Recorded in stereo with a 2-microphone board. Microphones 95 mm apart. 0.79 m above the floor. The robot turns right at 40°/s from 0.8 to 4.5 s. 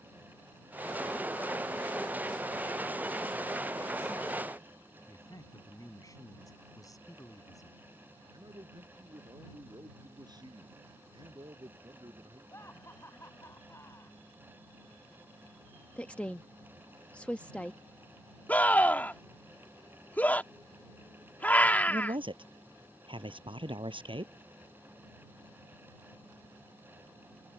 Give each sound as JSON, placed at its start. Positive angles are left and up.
{"t": 5.1, "sound": "a man speaking", "side_deg": 40}
{"t": 8.3, "sound": "a man speaking", "side_deg": -45}
{"t": 12.5, "sound": "laughter", "side_deg": 30}
{"t": 16.0, "sound": "a woman speaking", "side_deg": 15}
{"t": 18.5, "sound": "a scream", "side_deg": 20}
{"t": 21.9, "sound": "a man speaking", "side_deg": -60}